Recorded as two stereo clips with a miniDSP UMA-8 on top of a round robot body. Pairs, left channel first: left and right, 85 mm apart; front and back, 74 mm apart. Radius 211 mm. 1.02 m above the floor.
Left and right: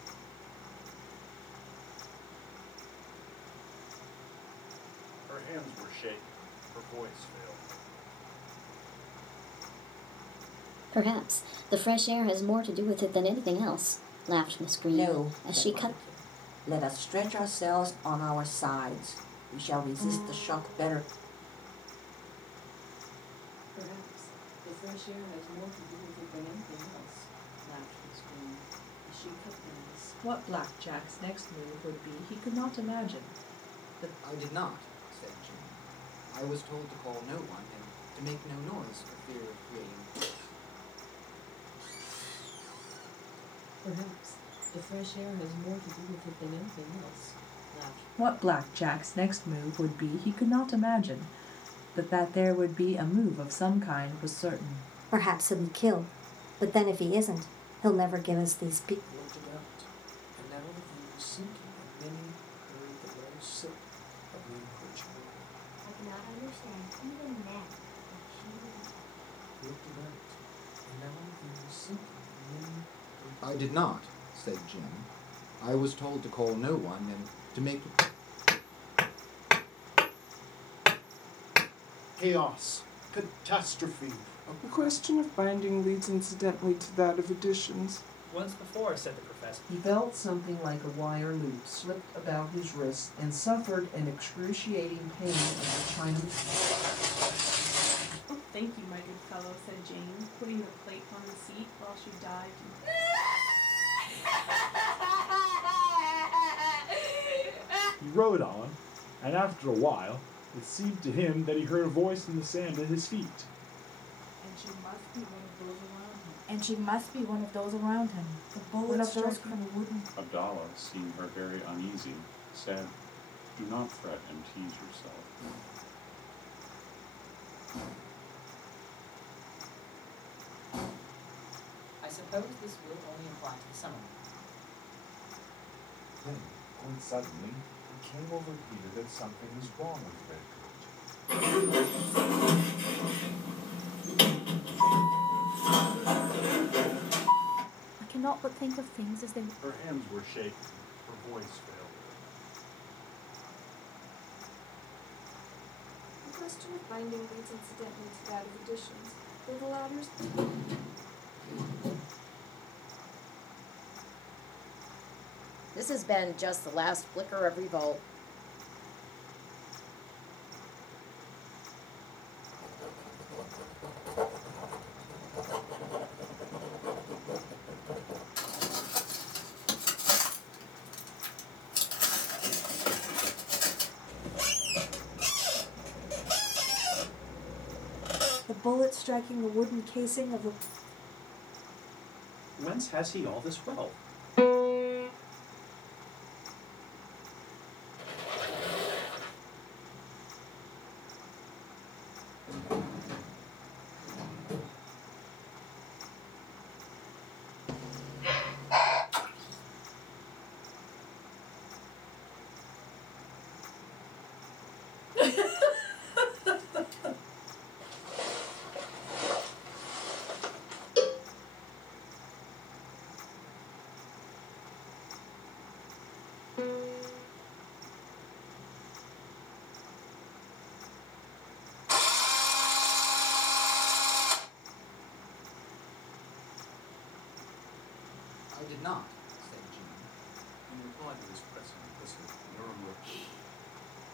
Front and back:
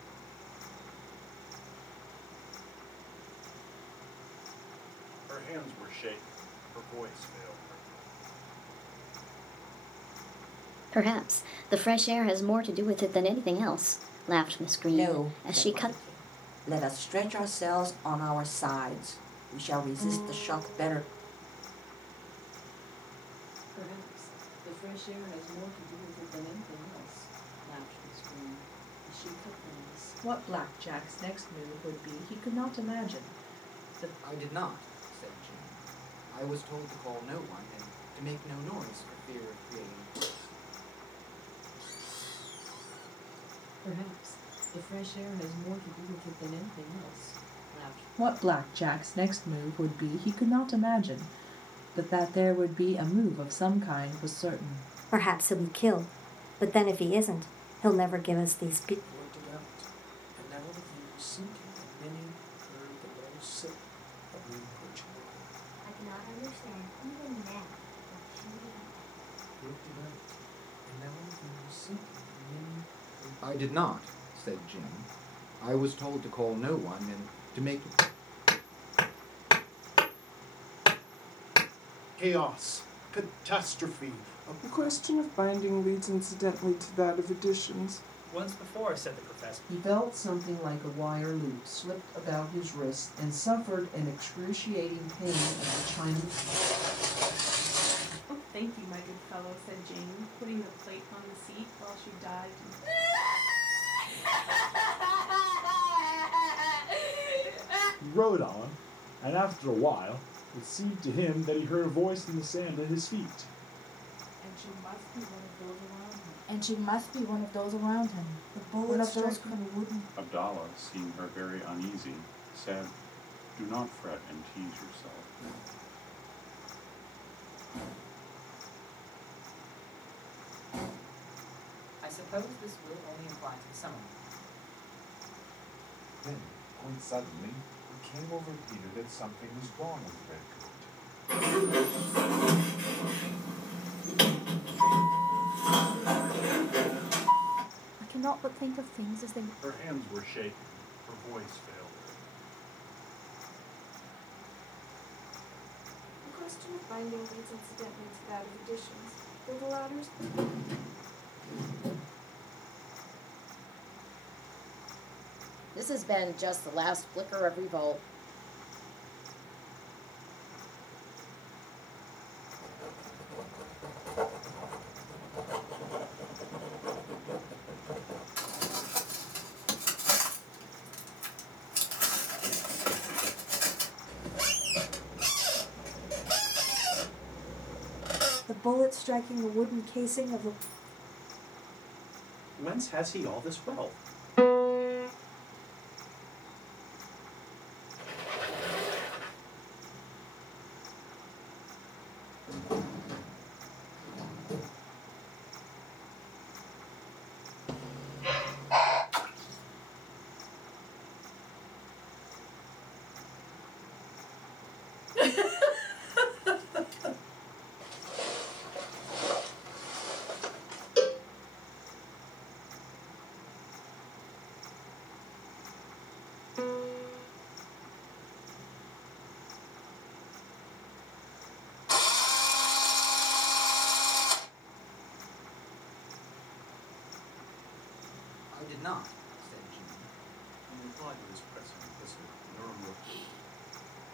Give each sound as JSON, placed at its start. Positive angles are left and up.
{"t": 5.3, "sound": "a man speaking", "azimuth_deg": 85, "distance_m": 1.9}
{"t": 10.9, "sound": "a woman speaking", "azimuth_deg": -105, "distance_m": 0.6}
{"t": 14.9, "sound": "a woman speaking", "azimuth_deg": 85, "distance_m": 1.3}
{"t": 20.0, "sound": "a guitar", "azimuth_deg": 40, "distance_m": 0.8}
{"t": 23.7, "sound": "a woman speaking", "azimuth_deg": 90, "distance_m": 2.5}
{"t": 30.2, "sound": "a woman speaking", "azimuth_deg": 80, "distance_m": 1.9}
{"t": 34.2, "sound": "a man speaking", "azimuth_deg": 115, "distance_m": 1.4}
{"t": 40.1, "sound": "a microwave", "azimuth_deg": -20, "distance_m": 1.0}
{"t": 43.8, "sound": "a woman speaking", "azimuth_deg": 95, "distance_m": 3.0}
{"t": 48.2, "sound": "a woman speaking", "azimuth_deg": 150, "distance_m": 1.1}
{"t": 55.1, "sound": "a woman speaking", "azimuth_deg": -65, "distance_m": 0.8}
{"t": 59.0, "sound": "a man speaking", "azimuth_deg": 85, "distance_m": 1.9}
{"t": 65.8, "sound": "a woman speaking", "azimuth_deg": 110, "distance_m": 2.0}
{"t": 69.5, "sound": "a man speaking", "azimuth_deg": 120, "distance_m": 2.0}
{"t": 73.4, "sound": "a man speaking", "azimuth_deg": 110, "distance_m": 0.6}
{"t": 78.0, "sound": "hammering", "azimuth_deg": 0, "distance_m": 0.9}
{"t": 82.2, "sound": "a man speaking", "azimuth_deg": 95, "distance_m": 1.6}
{"t": 84.6, "sound": "a woman speaking", "azimuth_deg": 45, "distance_m": 0.7}
{"t": 88.3, "sound": "a man speaking", "azimuth_deg": 85, "distance_m": 1.7}
{"t": 89.7, "sound": "a woman speaking", "azimuth_deg": 130, "distance_m": 1.5}
{"t": 95.2, "sound": "footsteps", "azimuth_deg": 60, "distance_m": 1.6}
{"t": 98.3, "sound": "a woman speaking", "azimuth_deg": 115, "distance_m": 1.1}
{"t": 102.8, "sound": "crying", "azimuth_deg": 55, "distance_m": 1.1}
{"t": 108.0, "sound": "a man speaking", "azimuth_deg": 30, "distance_m": 0.5}
{"t": 114.4, "sound": "a woman speaking", "azimuth_deg": 100, "distance_m": 3.0}
{"t": 116.5, "sound": "a woman speaking", "azimuth_deg": -25, "distance_m": 1.3}
{"t": 118.5, "sound": "a woman speaking", "azimuth_deg": 140, "distance_m": 1.4}
{"t": 120.2, "sound": "a man speaking", "azimuth_deg": 105, "distance_m": 3.5}
{"t": 125.4, "sound": "knocking", "azimuth_deg": 110, "distance_m": 3.0}
{"t": 132.0, "sound": "a man speaking", "azimuth_deg": 115, "distance_m": 2.5}
{"t": 136.2, "sound": "a man speaking", "azimuth_deg": 115, "distance_m": 3.5}
{"t": 141.3, "sound": "a sliding door", "azimuth_deg": 95, "distance_m": 2.0}
{"t": 148.0, "sound": "a woman speaking", "azimuth_deg": 145, "distance_m": 0.6}
{"t": 149.6, "sound": "a man speaking", "azimuth_deg": 105, "distance_m": 2.5}
{"t": 156.2, "sound": "a woman speaking", "azimuth_deg": 115, "distance_m": 1.6}
{"t": 160.2, "sound": "a drawer", "azimuth_deg": 105, "distance_m": 3.0}
{"t": 165.8, "sound": "a woman speaking", "azimuth_deg": 145, "distance_m": 0.5}
{"t": 172.5, "sound": "writing", "azimuth_deg": 75, "distance_m": 1.3}
{"t": 178.4, "sound": "crumpling", "azimuth_deg": 115, "distance_m": 2.5}
{"t": 184.1, "sound": "a squeak", "azimuth_deg": 90, "distance_m": 0.7}
{"t": 188.5, "sound": "a woman speaking", "azimuth_deg": 130, "distance_m": 1.8}
{"t": 190.6, "sound": "a dropped coin", "azimuth_deg": 125, "distance_m": 1.5}
{"t": 192.6, "sound": "a man speaking", "azimuth_deg": 120, "distance_m": 2.5}
{"t": 194.4, "sound": "a piano", "azimuth_deg": 80, "distance_m": 1.5}
{"t": 198.0, "sound": "a squeak", "azimuth_deg": 95, "distance_m": 2.0}
{"t": 202.5, "sound": "a drawer", "azimuth_deg": 35, "distance_m": 0.9}
{"t": 207.7, "sound": "breathing", "azimuth_deg": 90, "distance_m": 3.5}
{"t": 209.1, "sound": "a splash", "azimuth_deg": 100, "distance_m": 2.5}
{"t": 215.2, "sound": "a giggle", "azimuth_deg": 95, "distance_m": 3.0}
{"t": 217.8, "sound": "footsteps", "azimuth_deg": -90, "distance_m": 1.3}
{"t": 221.0, "sound": "a cowbell", "azimuth_deg": 80, "distance_m": 2.0}
{"t": 226.6, "sound": "a piano", "azimuth_deg": 100, "distance_m": 1.4}
{"t": 231.9, "sound": "a drill", "azimuth_deg": -30, "distance_m": 0.7}
{"t": 238.5, "sound": "a man speaking", "azimuth_deg": 115, "distance_m": 3.0}
{"t": 240.7, "sound": "a man speaking", "azimuth_deg": 115, "distance_m": 1.7}
{"t": 243.0, "sound": "whispering", "azimuth_deg": -175, "distance_m": 0.6}